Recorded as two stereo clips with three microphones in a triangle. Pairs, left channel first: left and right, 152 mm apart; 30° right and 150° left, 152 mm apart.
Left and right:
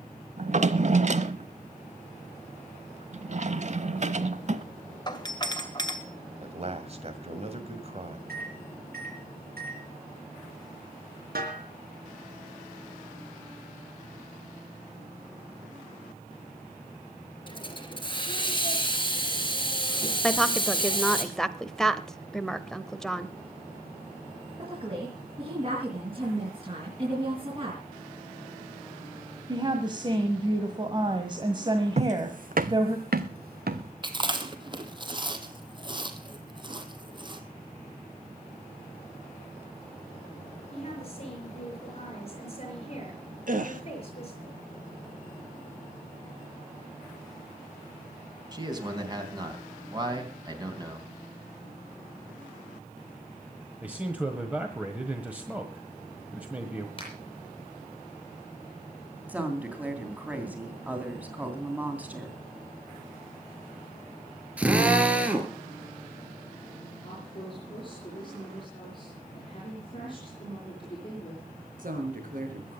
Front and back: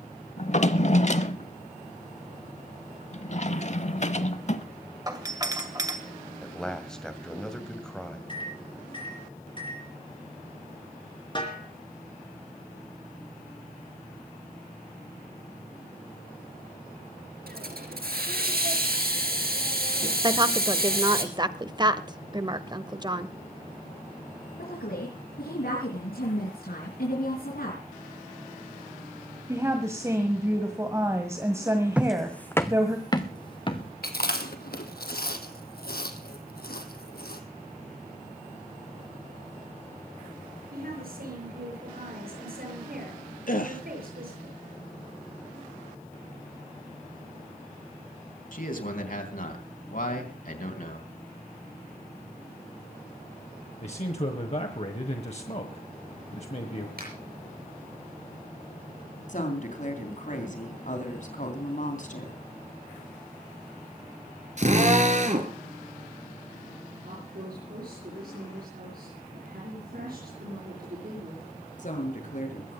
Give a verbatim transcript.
At last, after another good cry, The pocketbook is not exactly fat, remarked Uncle John. But luckily, we came back again in ten minutes' time, and then we all set out. He had the same beautiful eyes and sunny hair, though her... He had the same beautiful eyes and sunny hair, though her face was... She is one that hath not. Why, I don't know. They seem to have evaporated into smoke, which may be... Some declared him crazy, others called him a monster. Some declared him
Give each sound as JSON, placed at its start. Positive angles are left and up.
{"t": 0.4, "sound": "a drawer", "azimuth_deg": -60, "distance_m": 0.8}
{"t": 5.1, "sound": "a doorbell", "azimuth_deg": 115, "distance_m": 1.8}
{"t": 6.4, "sound": "a man speaking", "azimuth_deg": -115, "distance_m": 2.0}
{"t": 8.3, "sound": "a microwave", "azimuth_deg": -85, "distance_m": 5.5}
{"t": 11.3, "sound": "a snare drum", "azimuth_deg": -90, "distance_m": 4.0}
{"t": 17.5, "sound": "a hiss", "azimuth_deg": 145, "distance_m": 2.5}
{"t": 20.2, "sound": "a woman speaking", "azimuth_deg": 175, "distance_m": 1.0}
{"t": 24.6, "sound": "a woman speaking", "azimuth_deg": -35, "distance_m": 5.0}
{"t": 29.5, "sound": "a woman speaking", "azimuth_deg": -140, "distance_m": 1.6}
{"t": 32.0, "sound": "footsteps", "azimuth_deg": -130, "distance_m": 0.8}
{"t": 34.0, "sound": "chewing", "azimuth_deg": -30, "distance_m": 1.7}
{"t": 40.7, "sound": "a woman speaking", "azimuth_deg": 140, "distance_m": 5.5}
{"t": 43.5, "sound": "a gasp", "azimuth_deg": -60, "distance_m": 1.5}
{"t": 48.5, "sound": "a man speaking", "azimuth_deg": -30, "distance_m": 3.5}
{"t": 53.8, "sound": "a man speaking", "azimuth_deg": -10, "distance_m": 1.5}
{"t": 57.0, "sound": "a finger snap", "azimuth_deg": 145, "distance_m": 9.5}
{"t": 59.3, "sound": "a woman speaking", "azimuth_deg": -10, "distance_m": 3.0}
{"t": 64.6, "sound": "a drill", "azimuth_deg": -170, "distance_m": 2.0}
{"t": 67.0, "sound": "a woman speaking", "azimuth_deg": 145, "distance_m": 6.5}
{"t": 71.8, "sound": "a woman speaking", "azimuth_deg": -65, "distance_m": 5.5}